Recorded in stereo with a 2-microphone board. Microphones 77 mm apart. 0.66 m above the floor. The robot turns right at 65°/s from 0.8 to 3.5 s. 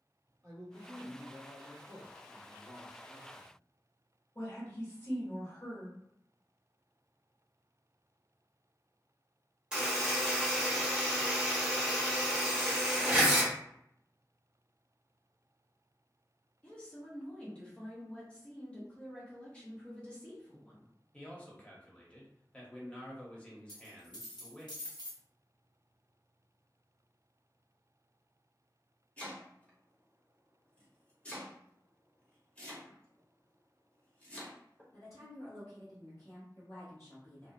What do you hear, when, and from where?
0.4 s a man speaking: 85° right, 1.1 m; by 3.5 s 90° left, 1.1 m
4.3 s a woman speaking: 40° left (ahead or behind), 1.6 m
9.7 s a buzzer: 10° right (ahead or behind), 1.2 m
16.6 s a woman speaking: 15° left (ahead or behind), 1.0 m
21.1 s a man speaking: 15° left (ahead or behind), 0.9 m
23.7 s a dropped coin: 80° left, 1.3 m
29.2 s chopping: 15° left (ahead or behind), 0.9 m
34.9 s a woman speaking: 40° left (ahead or behind), 1.1 m